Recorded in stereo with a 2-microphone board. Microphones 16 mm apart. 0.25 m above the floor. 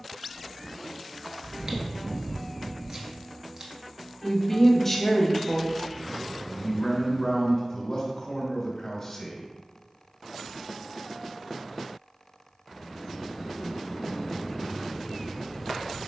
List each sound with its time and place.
1.4 s chewing: 25° right (ahead or behind), 0.9 m
4.2 s a woman speaking: 25° left (ahead or behind), 1.0 m
6.5 s a man speaking: 30° left (ahead or behind), 1.1 m
12.7 s a sliding door: 50° left (ahead or behind), 1.0 m